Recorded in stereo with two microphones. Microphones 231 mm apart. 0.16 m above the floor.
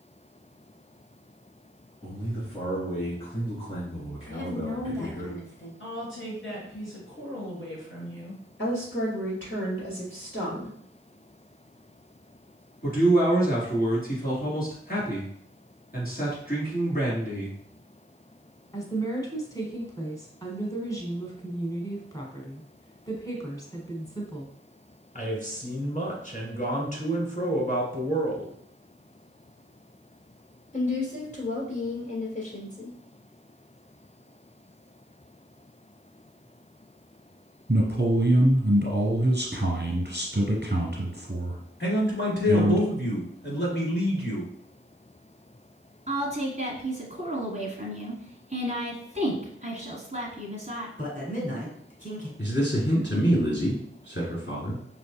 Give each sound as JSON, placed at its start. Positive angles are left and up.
{"t": 2.0, "sound": "a man speaking", "side_deg": 20, "distance_m": 2.5}
{"t": 4.3, "sound": "a woman speaking", "side_deg": 15, "distance_m": 2.0}
{"t": 5.8, "sound": "a woman speaking", "side_deg": 60, "distance_m": 1.9}
{"t": 8.6, "sound": "a woman speaking", "side_deg": 55, "distance_m": 3.0}
{"t": 12.8, "sound": "a man speaking", "side_deg": 40, "distance_m": 3.0}
{"t": 18.7, "sound": "a woman speaking", "side_deg": 15, "distance_m": 1.1}
{"t": 25.1, "sound": "a man speaking", "side_deg": 35, "distance_m": 1.6}
{"t": 30.7, "sound": "a woman speaking", "side_deg": 30, "distance_m": 2.5}
{"t": 37.7, "sound": "a man speaking", "side_deg": -45, "distance_m": 1.5}
{"t": 41.8, "sound": "a man speaking", "side_deg": 50, "distance_m": 2.0}
{"t": 46.1, "sound": "a woman speaking", "side_deg": -25, "distance_m": 1.3}
{"t": 51.0, "sound": "a man speaking", "side_deg": 35, "distance_m": 1.9}
{"t": 52.4, "sound": "a man speaking", "side_deg": 50, "distance_m": 2.0}